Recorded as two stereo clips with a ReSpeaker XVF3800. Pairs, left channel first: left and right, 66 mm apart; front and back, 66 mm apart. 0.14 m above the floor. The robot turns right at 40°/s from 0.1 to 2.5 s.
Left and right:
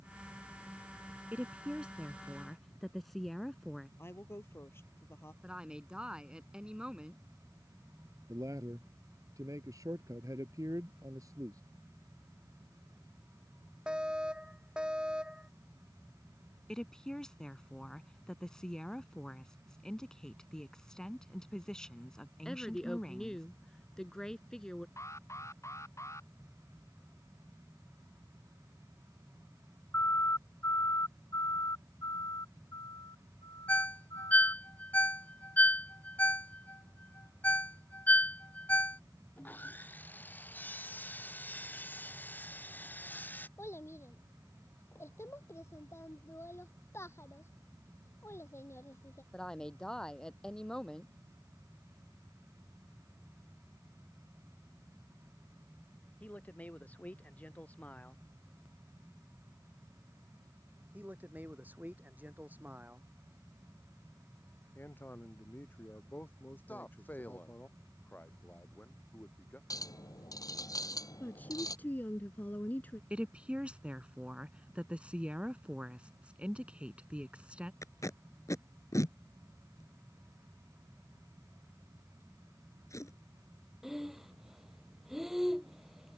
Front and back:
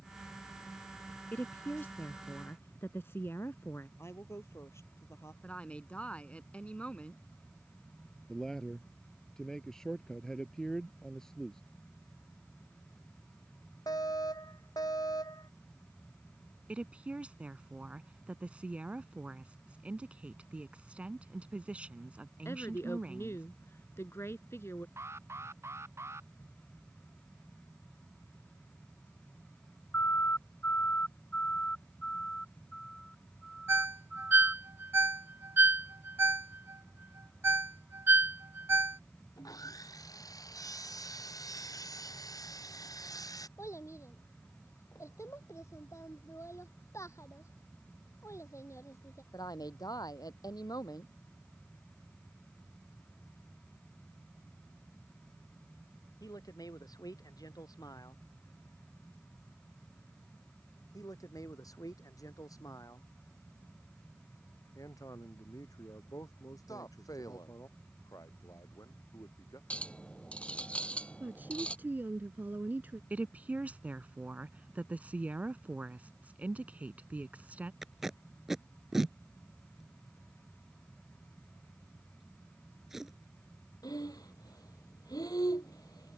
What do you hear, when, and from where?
1.3 s a woman speaking: 45° right; by 3.9 s straight ahead
4.0 s a woman speaking: 40° left
5.4 s a woman speaking: 40° right
8.3 s a man speaking: 80° right
13.9 s a fire alarm: 15° right
16.7 s a woman speaking: 150° left
22.4 s a woman speaking: 10° left
25.0 s an alarm: 130° left
29.9 s a siren: 40° left; by 34.5 s 100° left
33.7 s a ringtone: 140° left
39.4 s sawing: 25° left
43.6 s a child speaking: 40° left
49.3 s a woman speaking: 10° left
56.2 s a man speaking: 20° left
60.9 s a man speaking: 30° right
64.8 s a man speaking: 30° left
66.7 s a man speaking: 25° left
69.7 s a clink: 70° left
71.2 s a woman speaking: 135° left
73.1 s a woman speaking: 140° right
77.8 s tape being pulled: 95° left
83.8 s breathing: 5° right